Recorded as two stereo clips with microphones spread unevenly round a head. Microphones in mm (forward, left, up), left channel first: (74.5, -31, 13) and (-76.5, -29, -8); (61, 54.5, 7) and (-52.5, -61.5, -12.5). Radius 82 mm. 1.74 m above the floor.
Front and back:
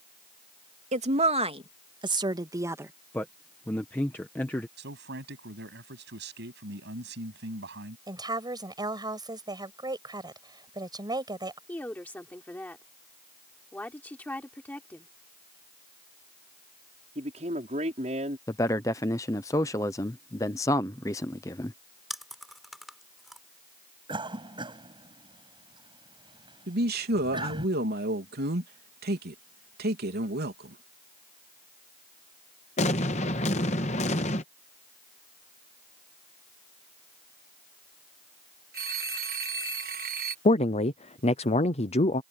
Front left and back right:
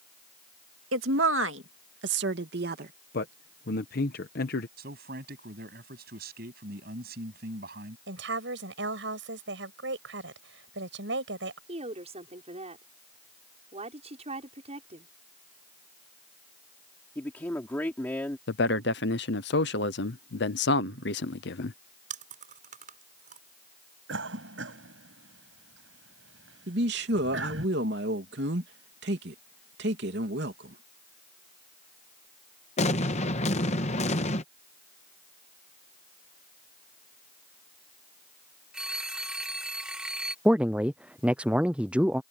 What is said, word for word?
It's mine, asserted the other. But when the painter entered, so frantic were their efforts to escape from the unseen thing behind. In taverns and alehouses they have great credit, but at Jamaica they... He owed her something for that. Why did she try to protect him? He became a great man. The better definition of socialism than some recently given. To be sure, I will, my old coon. Take it. Take it and welcome. Accordingly, next morning he drew on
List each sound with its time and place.
0.9 s a woman speaking: 135° right; by 2.9 s 105° right
3.1 s a man speaking: 75° left
4.8 s a man speaking: 170° right
8.1 s a woman speaking: 115° right
11.7 s a woman speaking: 80° right
17.1 s a man speaking: 125° left
18.5 s a man speaking: 70° left
22.1 s chewing: 90° right
24.1 s a cough: 120° right
26.7 s a man speaking: 160° right
32.8 s an explosion: 20° left
38.7 s a phone ringing: 140° left
40.5 s a man speaking: 50° right